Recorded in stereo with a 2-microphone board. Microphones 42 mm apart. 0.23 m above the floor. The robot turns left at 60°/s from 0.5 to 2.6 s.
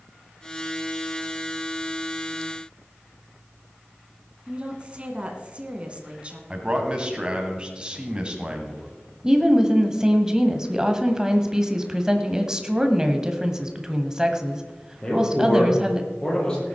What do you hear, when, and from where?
4.5 s a woman speaking: 30° right (ahead or behind), 2 m
6.5 s a man speaking: 20° right (ahead or behind), 2 m
9.2 s a woman speaking: 15° right (ahead or behind), 1.4 m
15.0 s a man speaking: 15° left (ahead or behind), 6 m